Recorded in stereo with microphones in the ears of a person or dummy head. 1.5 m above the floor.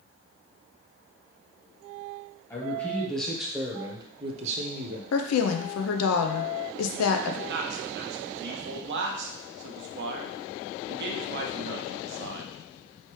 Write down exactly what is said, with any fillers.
I repeated this experiment with the same event. Her feeling for her daughter is that of... That's a that's a peaceful blast, said the squire. He gave his wife and her to the side.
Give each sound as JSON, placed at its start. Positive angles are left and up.
{"t": 2.5, "sound": "a man speaking", "side_deg": 15, "distance_m": 1.3}
{"t": 5.1, "sound": "a woman speaking", "side_deg": 85, "distance_m": 0.6}
{"t": 7.5, "sound": "a man speaking", "side_deg": -65, "distance_m": 0.7}